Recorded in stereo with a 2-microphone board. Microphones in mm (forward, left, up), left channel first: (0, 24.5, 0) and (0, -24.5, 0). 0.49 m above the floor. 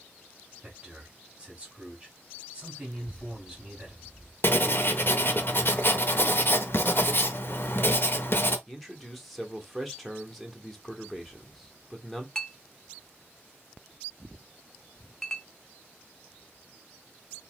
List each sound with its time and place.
0.6 s a man speaking: 20° right (ahead or behind), 2.5 m
2.9 s a child speaking: 15° left (ahead or behind), 0.8 m
4.4 s writing: 50° left (ahead or behind), 0.6 m
8.7 s a man speaking: centre (ahead or behind), 1.0 m
12.3 s a clink: 10° left (ahead or behind), 0.5 m